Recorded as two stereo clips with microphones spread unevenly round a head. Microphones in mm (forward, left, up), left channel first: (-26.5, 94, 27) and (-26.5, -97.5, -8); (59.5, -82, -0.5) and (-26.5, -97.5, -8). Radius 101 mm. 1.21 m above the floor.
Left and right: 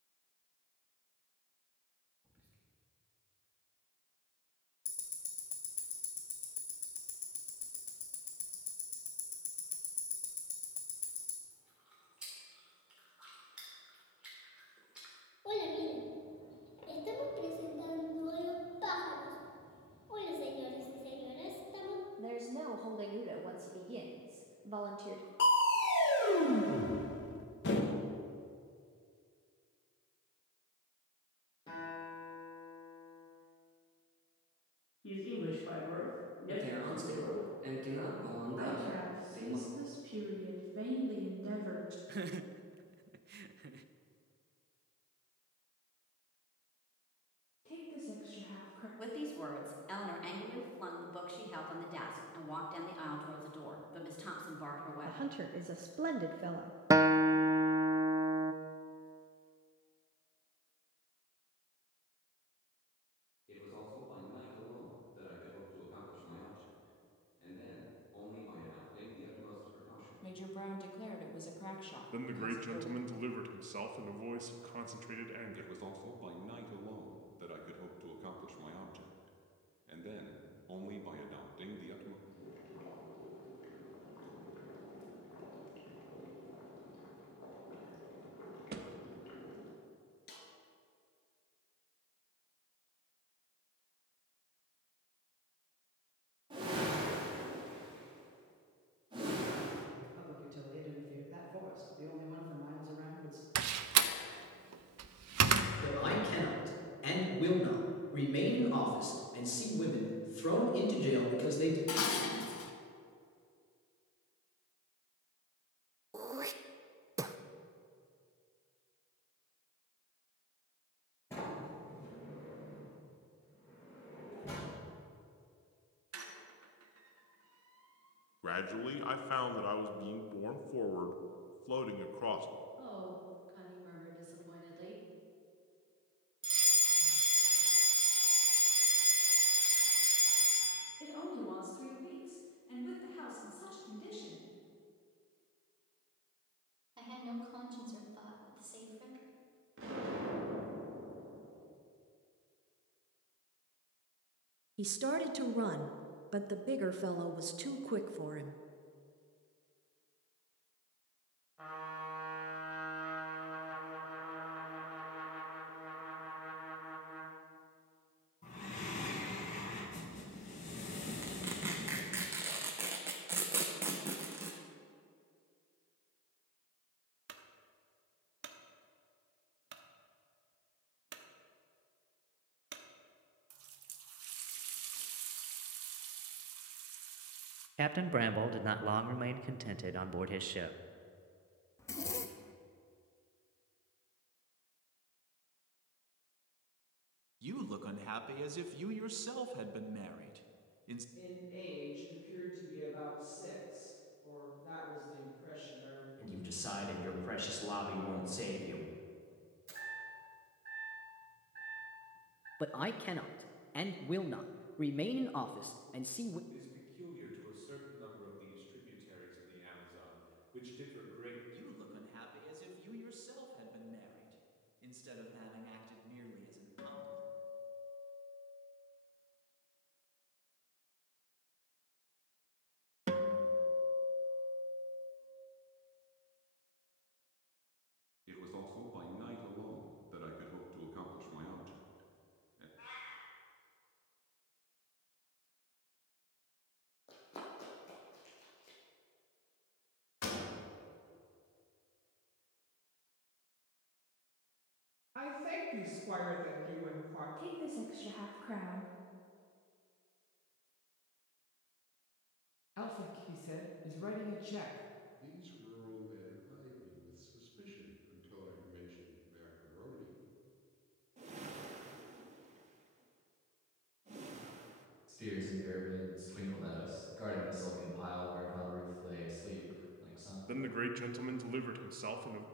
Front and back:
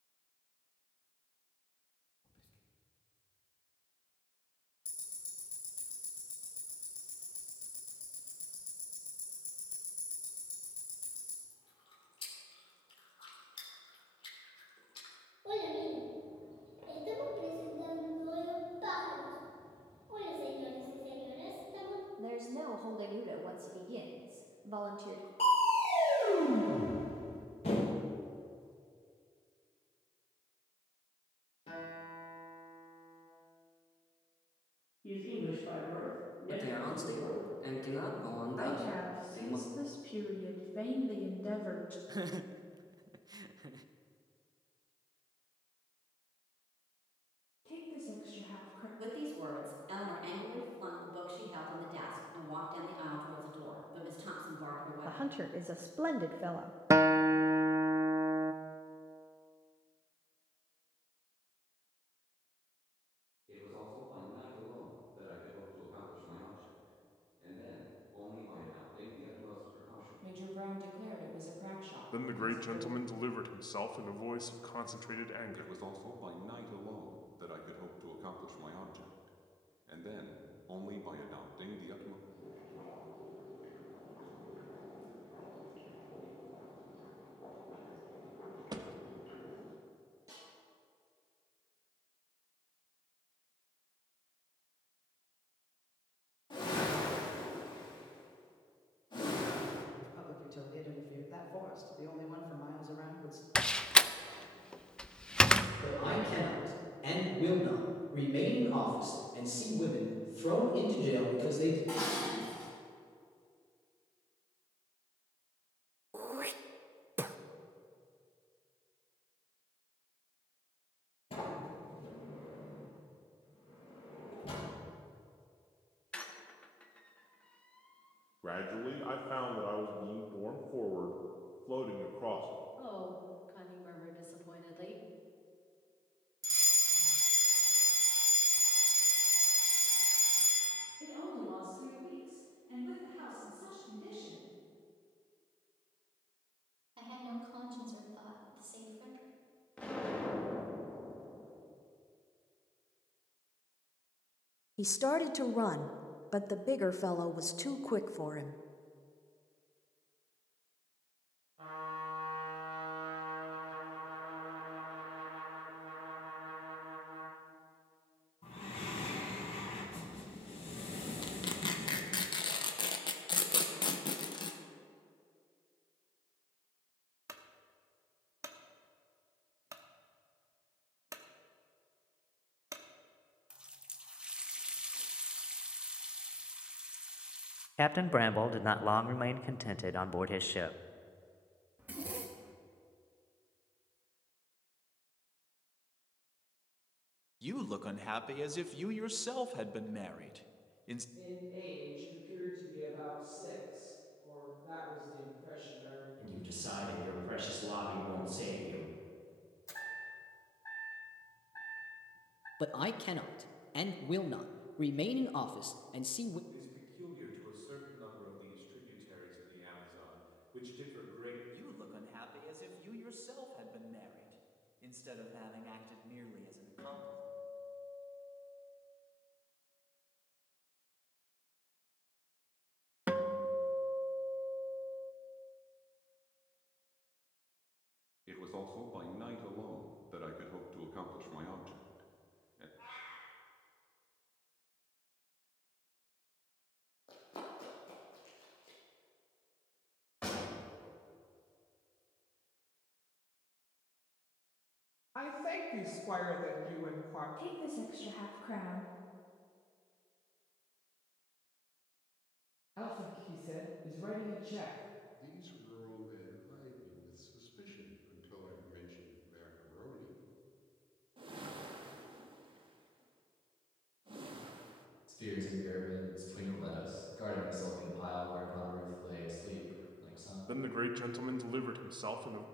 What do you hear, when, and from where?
2.2 s whispering: 10° right, 2.5 m
4.8 s ticking: 55° left, 2.5 m
11.5 s chewing: 5° right, 3 m
15.4 s a child speaking: 150° left, 3 m
22.2 s a woman speaking: 150° right, 1.1 m
25.4 s crushing: 50° left, 1.0 m
31.7 s a guitar: 20° left, 4 m
35.0 s a man speaking: 55° left, 2 m
36.5 s a man speaking: 35° right, 3.5 m
38.6 s a woman speaking: 60° right, 2.5 m
42.1 s laughter: 125° right, 0.8 m
47.6 s a woman speaking: 30° left, 1.9 m
49.0 s a woman speaking: 175° left, 2.5 m
55.0 s a woman speaking: 110° right, 0.6 m
56.9 s a guitar: 140° right, 0.6 m
63.5 s a man speaking: 140° left, 3.5 m
70.2 s a woman speaking: 155° left, 2 m
72.1 s a man speaking: 35° right, 0.9 m
75.5 s a man speaking: 135° right, 1.7 m
82.2 s boiling: 75° left, 3.5 m
88.7 s a thud: 130° right, 1.0 m
90.3 s a snare drum: 120° left, 3.5 m
96.5 s a whoosh: 25° right, 2.5 m
100.0 s a man speaking: 35° right, 4.5 m
103.5 s a door slam: 70° right, 0.6 m
105.8 s a man speaking: 55° left, 3 m
111.9 s dishes clattering: 90° left, 1.2 m
116.1 s throat clearing: 135° right, 0.5 m
121.3 s a sliding door: 15° left, 5.5 m
126.1 s a squeak: 65° right, 1.4 m
128.4 s a man speaking: 90° left, 0.8 m
132.8 s a woman speaking: 55° right, 3.5 m
136.4 s a fire alarm: 140° right, 2.0 m
141.0 s a woman speaking: 150° left, 3 m
147.0 s a woman speaking: 155° right, 4 m
149.8 s an explosion: 65° right, 2.5 m
154.8 s a woman speaking: 45° right, 0.8 m
161.6 s a trumpet: straight behind, 2.5 m
168.4 s breathing: 30° left, 1.4 m
171.2 s tearing paper: 20° right, 1.1 m
177.3 s a clunk: 115° right, 1.0 m
183.5 s a running tap: 90° right, 0.8 m
187.8 s a man speaking: 55° right, 0.5 m
191.8 s a zipper: 125° left, 0.5 m
197.4 s a man speaking: 80° right, 0.7 m
201.2 s a woman speaking: 125° left, 5 m
206.2 s a man speaking: 165° left, 3 m
209.7 s a chime: 40° right, 4.5 m
212.6 s a man speaking: straight ahead, 0.5 m
216.5 s a man speaking: 150° right, 3.5 m
221.5 s a man speaking: 105° right, 2.0 m
226.8 s a guitar: 85° left, 1.5 m
233.1 s a guitar: 110° right, 0.6 m
238.3 s a man speaking: 95° right, 1.4 m
242.8 s a cat meowing: 85° left, 4 m
247.1 s running footsteps: 35° left, 3.5 m; by 248.8 s 40° left, 4.5 m
250.2 s a pop: 90° left, 2.5 m
255.2 s a woman speaking: 45° right, 1.8 m
257.4 s a woman speaking: 5° right, 1.6 m
262.8 s a man speaking: 85° left, 1.2 m
265.2 s a man speaking: 25° right, 2.5 m
271.2 s a whoosh: 150° right, 1.0 m
275.1 s a man speaking: 5° right, 5.5 m
280.5 s a man speaking: 135° right, 1.1 m